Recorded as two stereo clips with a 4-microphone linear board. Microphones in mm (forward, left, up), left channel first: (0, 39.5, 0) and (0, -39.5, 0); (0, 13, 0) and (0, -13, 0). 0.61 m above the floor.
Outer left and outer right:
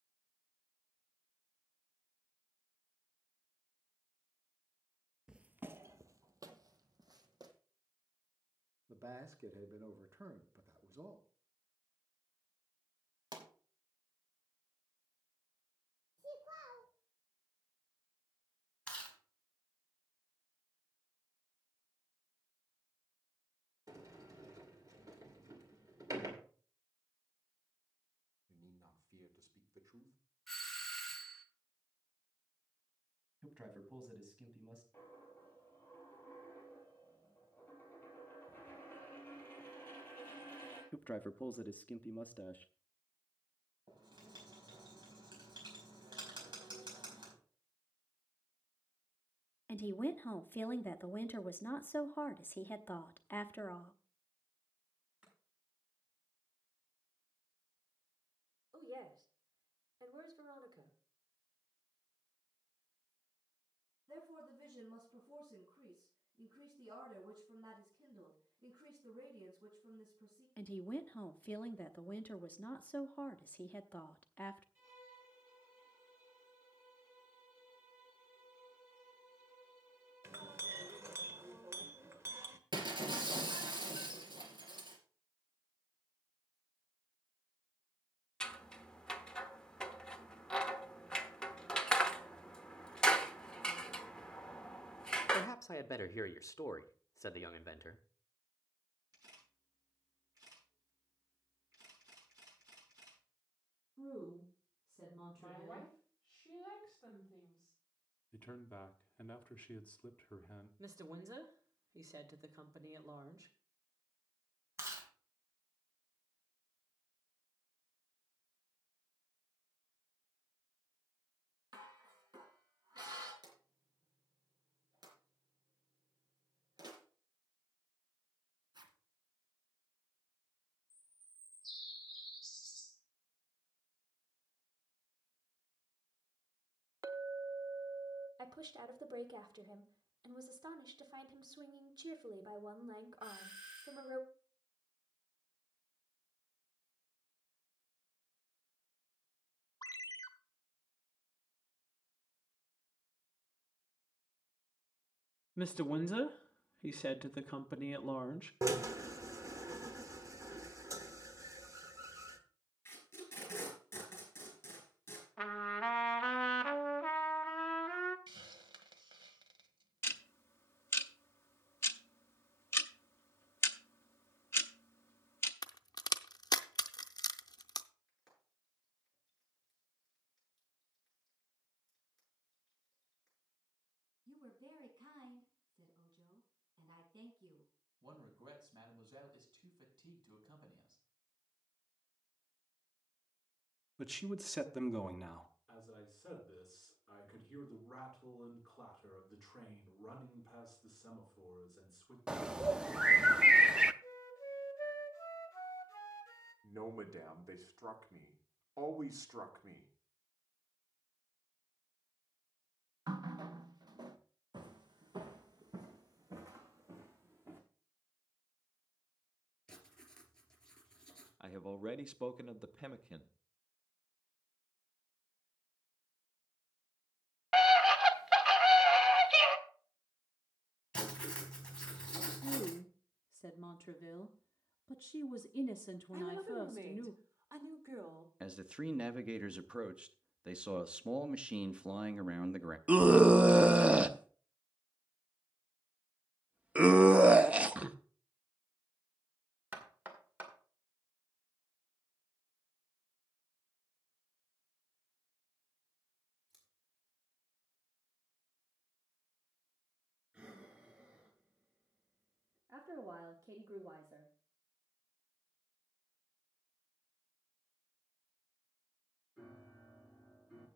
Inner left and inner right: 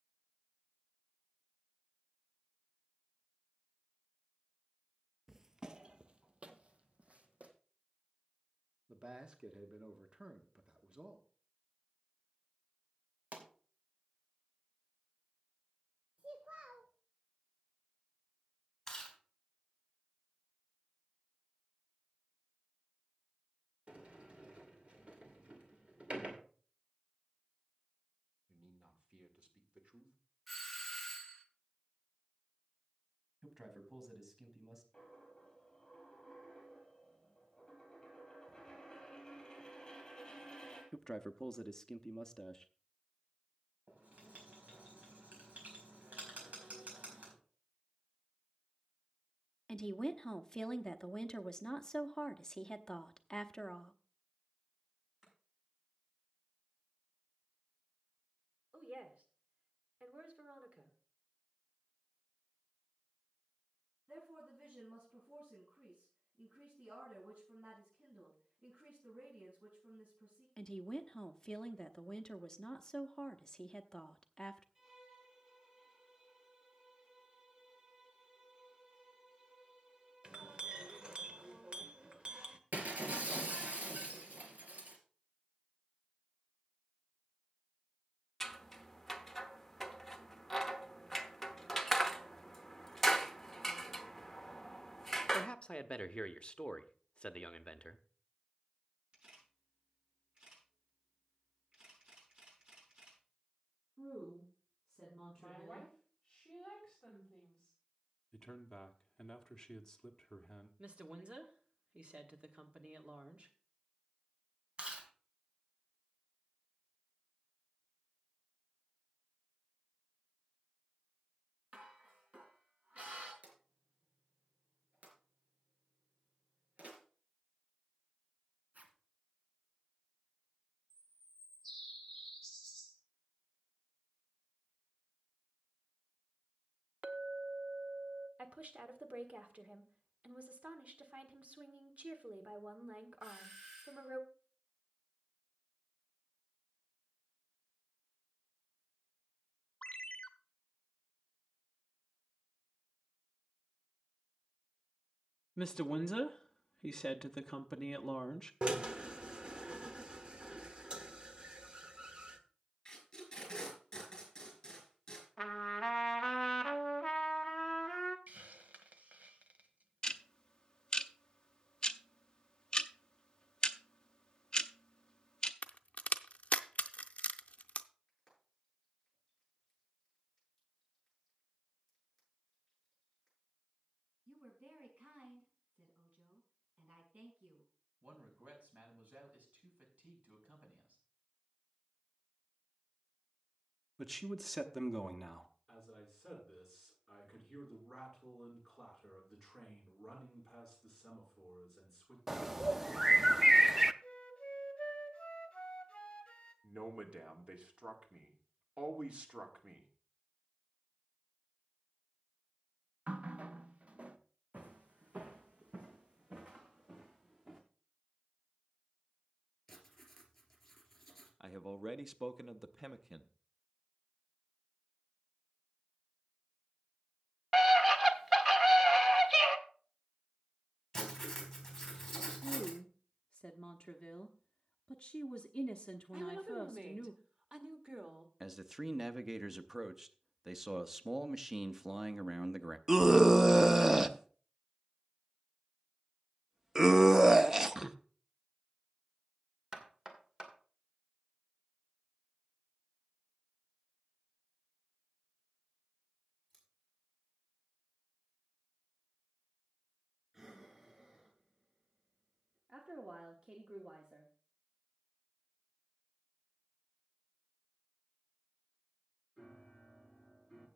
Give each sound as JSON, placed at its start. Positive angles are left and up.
{"t": 5.3, "sound": "footsteps", "side_deg": -10, "distance_m": 0.6}
{"t": 8.9, "sound": "a man speaking", "side_deg": -35, "distance_m": 0.9}
{"t": 13.3, "sound": "a pop", "side_deg": -70, "distance_m": 2.5}
{"t": 16.2, "sound": "a child speaking", "side_deg": -55, "distance_m": 1.0}
{"t": 18.9, "sound": "chewing", "side_deg": 15, "distance_m": 3.5}
{"t": 23.9, "sound": "a sliding door", "side_deg": -50, "distance_m": 2.5}
{"t": 28.5, "sound": "a man speaking", "side_deg": -45, "distance_m": 2.0}
{"t": 30.5, "sound": "a doorbell", "side_deg": 5, "distance_m": 1.4}
{"t": 33.4, "sound": "a man speaking", "side_deg": -25, "distance_m": 4.0}
{"t": 34.9, "sound": "a dropped coin", "side_deg": 20, "distance_m": 5.0}
{"t": 40.9, "sound": "a man speaking", "side_deg": 20, "distance_m": 0.6}
{"t": 43.9, "sound": "writing", "side_deg": -75, "distance_m": 5.0}
{"t": 49.7, "sound": "a woman speaking", "side_deg": 25, "distance_m": 0.8}
{"t": 55.2, "sound": "chopping", "side_deg": -15, "distance_m": 9.5}
{"t": 58.7, "sound": "a woman speaking", "side_deg": -60, "distance_m": 2.0}
{"t": 64.1, "sound": "a woman speaking", "side_deg": -75, "distance_m": 5.5}
{"t": 70.6, "sound": "a woman speaking", "side_deg": 20, "distance_m": 0.7}
{"t": 74.8, "sound": "a violin", "side_deg": -30, "distance_m": 6.0}
{"t": 80.2, "sound": "a clink", "side_deg": -35, "distance_m": 1.1}
{"t": 82.7, "sound": "breaking glass", "side_deg": -75, "distance_m": 3.0}
{"t": 88.4, "sound": "scissors", "side_deg": 10, "distance_m": 0.9}
{"t": 95.3, "sound": "a man speaking", "side_deg": 40, "distance_m": 0.7}
{"t": 99.1, "sound": "a camera shutter", "side_deg": -50, "distance_m": 6.5}
{"t": 104.0, "sound": "a woman speaking", "side_deg": 0, "distance_m": 5.0}
{"t": 105.4, "sound": "a woman speaking", "side_deg": 10, "distance_m": 3.5}
{"t": 108.3, "sound": "a man speaking", "side_deg": 20, "distance_m": 1.2}
{"t": 110.8, "sound": "a woman speaking", "side_deg": -45, "distance_m": 1.7}
{"t": 114.8, "sound": "chewing", "side_deg": -40, "distance_m": 3.0}
{"t": 121.7, "sound": "dishes clattering", "side_deg": -65, "distance_m": 5.0}
{"t": 123.4, "sound": "a drawer", "side_deg": -60, "distance_m": 4.0}
{"t": 128.7, "sound": "a zipper", "side_deg": -70, "distance_m": 1.9}
{"t": 130.9, "sound": "a bird", "side_deg": 5, "distance_m": 7.5}
{"t": 137.0, "sound": "a clink", "side_deg": -45, "distance_m": 0.7}
{"t": 138.4, "sound": "a woman speaking", "side_deg": -60, "distance_m": 1.6}
{"t": 143.2, "sound": "a doorbell", "side_deg": -15, "distance_m": 9.0}
{"t": 149.8, "sound": "a ringtone", "side_deg": 55, "distance_m": 0.9}
{"t": 155.6, "sound": "a woman speaking", "side_deg": 15, "distance_m": 0.6}
{"t": 158.6, "sound": "a drill", "side_deg": -40, "distance_m": 1.1}
{"t": 162.8, "sound": "tape being pulled", "side_deg": 30, "distance_m": 5.0}
{"t": 165.4, "sound": "a trumpet", "side_deg": 10, "distance_m": 1.1}
{"t": 168.3, "sound": "a hiss", "side_deg": -85, "distance_m": 1.3}
{"t": 170.0, "sound": "ticking", "side_deg": 30, "distance_m": 0.7}
{"t": 175.6, "sound": "a crack", "side_deg": 55, "distance_m": 0.5}
{"t": 178.1, "sound": "frying", "side_deg": 0, "distance_m": 8.5}
{"t": 184.3, "sound": "a woman speaking", "side_deg": -75, "distance_m": 5.0}
{"t": 188.0, "sound": "a man speaking", "side_deg": -75, "distance_m": 5.0}
{"t": 194.0, "sound": "a man speaking", "side_deg": 0, "distance_m": 0.7}
{"t": 195.7, "sound": "a man speaking", "side_deg": 0, "distance_m": 9.0}
{"t": 202.3, "sound": "a bird", "side_deg": -10, "distance_m": 0.5}
{"t": 204.0, "sound": "a flute", "side_deg": 40, "distance_m": 1.6}
{"t": 206.6, "sound": "a man speaking", "side_deg": -45, "distance_m": 1.8}
{"t": 213.1, "sound": "a running tap", "side_deg": -60, "distance_m": 0.7}
{"t": 214.5, "sound": "footsteps", "side_deg": -70, "distance_m": 1.7}
{"t": 219.7, "sound": "writing", "side_deg": 10, "distance_m": 2.5}
{"t": 221.4, "sound": "a man speaking", "side_deg": -10, "distance_m": 0.5}
{"t": 227.5, "sound": "a scream", "side_deg": -5, "distance_m": 1.4}
{"t": 230.9, "sound": "writing", "side_deg": 15, "distance_m": 4.0}
{"t": 232.4, "sound": "a woman speaking", "side_deg": 30, "distance_m": 0.8}
{"t": 236.1, "sound": "a woman speaking", "side_deg": -35, "distance_m": 1.7}
{"t": 238.4, "sound": "a man speaking", "side_deg": -15, "distance_m": 0.7}
{"t": 242.9, "sound": "a scream", "side_deg": -15, "distance_m": 0.6}
{"t": 249.7, "sound": "knocking", "side_deg": -25, "distance_m": 2.0}
{"t": 256.5, "sound": "scissors", "side_deg": 0, "distance_m": 5.0}
{"t": 260.3, "sound": "breathing", "side_deg": -20, "distance_m": 5.5}
{"t": 262.7, "sound": "a woman speaking", "side_deg": -40, "distance_m": 1.6}
{"t": 269.4, "sound": "a piano", "side_deg": -5, "distance_m": 9.0}